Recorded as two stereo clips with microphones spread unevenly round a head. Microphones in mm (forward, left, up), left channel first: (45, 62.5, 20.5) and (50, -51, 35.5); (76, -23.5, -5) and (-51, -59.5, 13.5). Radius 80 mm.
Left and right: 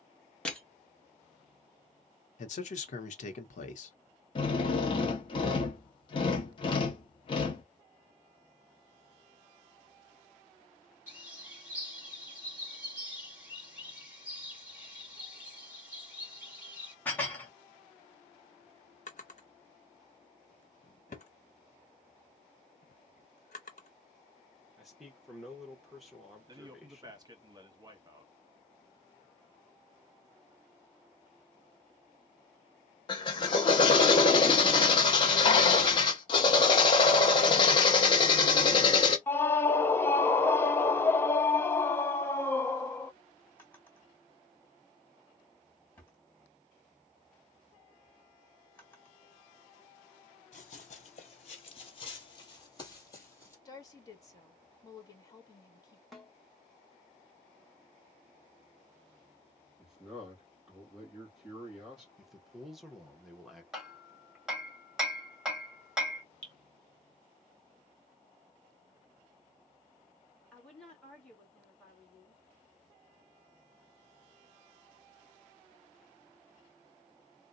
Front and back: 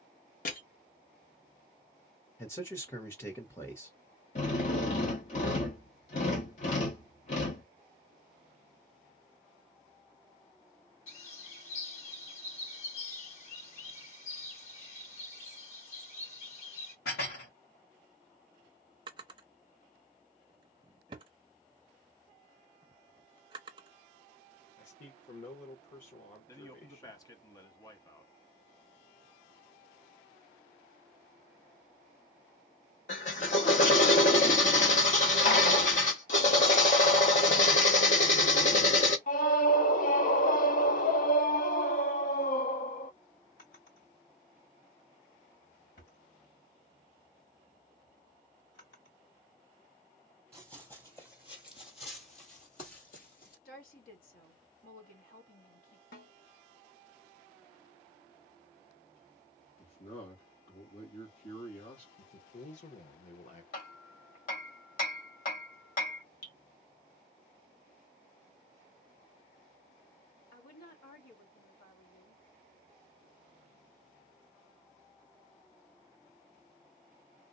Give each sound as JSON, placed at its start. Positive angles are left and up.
{"t": 0.5, "sound": "crushing", "azimuth_deg": 15, "distance_m": 1.5}
{"t": 2.4, "sound": "a man speaking", "azimuth_deg": 90, "distance_m": 0.9}
{"t": 4.3, "sound": "a drill", "azimuth_deg": 55, "distance_m": 0.8}
{"t": 11.1, "sound": "a bird", "azimuth_deg": -10, "distance_m": 2.0}
{"t": 17.1, "sound": "dishes clattering", "azimuth_deg": 15, "distance_m": 1.6}
{"t": 19.1, "sound": "a drawer", "azimuth_deg": 140, "distance_m": 0.5}
{"t": 24.8, "sound": "a man speaking", "azimuth_deg": 5, "distance_m": 1.2}
{"t": 26.5, "sound": "a man speaking", "azimuth_deg": -35, "distance_m": 1.1}
{"t": 33.1, "sound": "a drill", "azimuth_deg": 50, "distance_m": 0.9}
{"t": 39.3, "sound": "a scream", "azimuth_deg": 25, "distance_m": 0.6}
{"t": 43.6, "sound": "a drawer", "azimuth_deg": 20, "distance_m": 3.0}
{"t": 50.5, "sound": "running footsteps", "azimuth_deg": 110, "distance_m": 1.6}
{"t": 53.6, "sound": "a woman speaking", "azimuth_deg": 35, "distance_m": 1.6}
{"t": 56.1, "sound": "a snare drum", "azimuth_deg": 0, "distance_m": 1.7}
{"t": 59.8, "sound": "a man speaking", "azimuth_deg": 0, "distance_m": 2.5}
{"t": 62.2, "sound": "a man speaking", "azimuth_deg": 5, "distance_m": 1.1}
{"t": 63.7, "sound": "hammering", "azimuth_deg": -5, "distance_m": 1.9}
{"t": 66.4, "sound": "dripping", "azimuth_deg": 15, "distance_m": 2.5}
{"t": 70.5, "sound": "a woman speaking", "azimuth_deg": 10, "distance_m": 2.0}